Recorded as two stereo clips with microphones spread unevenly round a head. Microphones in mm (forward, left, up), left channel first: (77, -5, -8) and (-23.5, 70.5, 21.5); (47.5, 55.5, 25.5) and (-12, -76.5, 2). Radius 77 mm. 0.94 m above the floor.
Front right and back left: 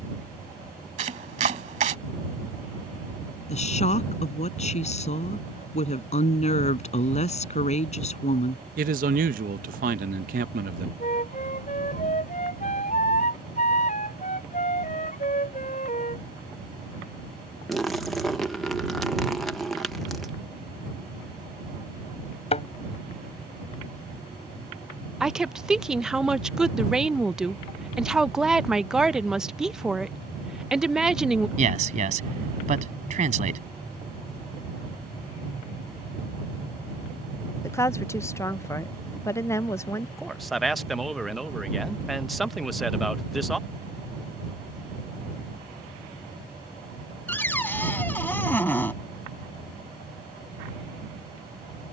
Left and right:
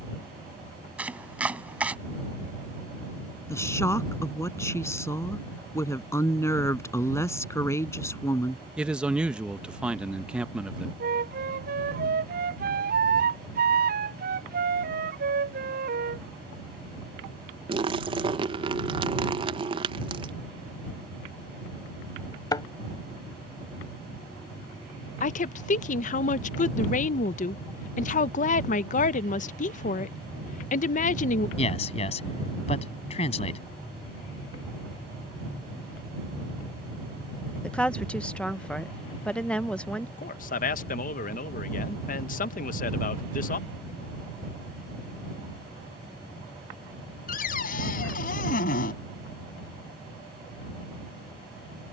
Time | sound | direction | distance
1.0 | chopping | 160° left | ?
3.5 | a woman speaking | 5° right | ?
8.8 | a man speaking | 170° left | ?
11.0 | a flute | 90° right | ?
17.7 | a splash | 110° right | ?
22.5 | a thud | 5° left | ?
25.2 | a woman speaking | 45° left | ?
31.6 | a man speaking | 120° left | ?
37.6 | a woman speaking | 25° right | ?
40.2 | a man speaking | 45° left | ?
47.3 | a cupboard door | 40° left | ?